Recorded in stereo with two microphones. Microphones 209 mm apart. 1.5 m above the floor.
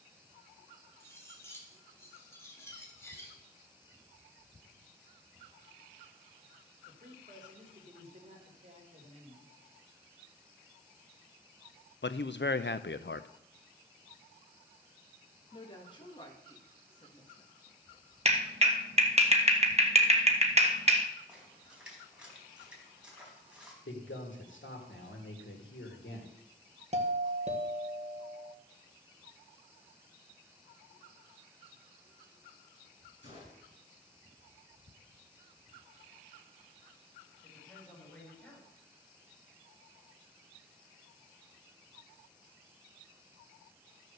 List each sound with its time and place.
1.0 s cutlery clinking: 15° left (ahead or behind), 3 m
6.9 s a man speaking: 35° right (ahead or behind), 3.5 m
12.0 s a man speaking: 60° left (ahead or behind), 0.7 m
15.5 s a woman speaking: 25° left (ahead or behind), 2.5 m
18.2 s a clap: 30° right (ahead or behind), 1.3 m
21.3 s a splash: 5° right (ahead or behind), 4 m
23.9 s a man speaking: 70° left (ahead or behind), 2.5 m
26.9 s a doorbell: 30° right (ahead or behind), 1.7 m
33.2 s a gunshot: 60° left (ahead or behind), 7.5 m
37.4 s a woman speaking: 10° left (ahead or behind), 6.5 m